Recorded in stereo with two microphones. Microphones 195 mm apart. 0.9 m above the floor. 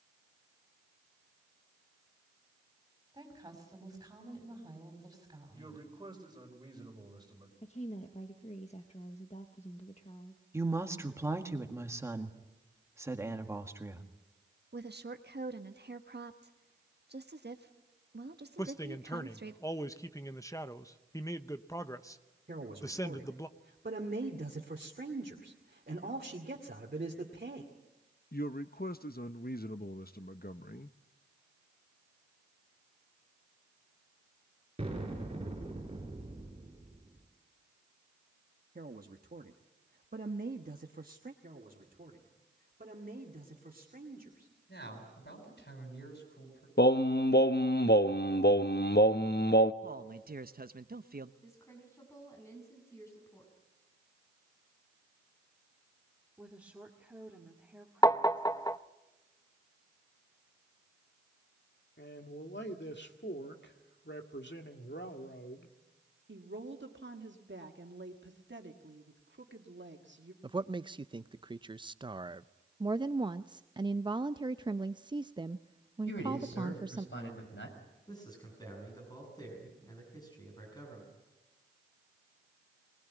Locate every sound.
3.1 s a woman speaking: 20° right (ahead or behind), 5.5 m
5.5 s a man speaking: 25° right (ahead or behind), 4.5 m
7.6 s a woman speaking: 35° left (ahead or behind), 1.2 m
10.5 s a woman speaking: 15° right (ahead or behind), 1.7 m
14.7 s a woman speaking: 60° right (ahead or behind), 1.4 m
18.6 s a man speaking: 15° left (ahead or behind), 0.8 m
22.5 s a man speaking: 50° right (ahead or behind), 2 m
28.3 s a man speaking: 50° left (ahead or behind), 0.6 m
34.8 s an explosion: 30° right (ahead or behind), 4.5 m
38.8 s a man speaking: 50° right (ahead or behind), 1.1 m
41.4 s a man speaking: 45° right (ahead or behind), 2.5 m
44.7 s a man speaking: 65° left (ahead or behind), 8 m
46.8 s singing: 60° left (ahead or behind), 0.7 m
49.8 s a man speaking: 50° right (ahead or behind), 0.9 m
51.4 s a woman speaking: 15° left (ahead or behind), 6.5 m
56.4 s a woman speaking: 10° right (ahead or behind), 2 m
58.0 s tapping: 20° left (ahead or behind), 0.5 m
62.0 s a man speaking: 65° left (ahead or behind), 2.0 m
66.3 s a woman speaking: 70° right (ahead or behind), 2 m
70.4 s a man speaking: 25° right (ahead or behind), 0.5 m
72.8 s a woman speaking: 25° right (ahead or behind), 0.5 m
76.1 s a man speaking: 75° left (ahead or behind), 6 m
78.1 s a man speaking: 20° left (ahead or behind), 7.5 m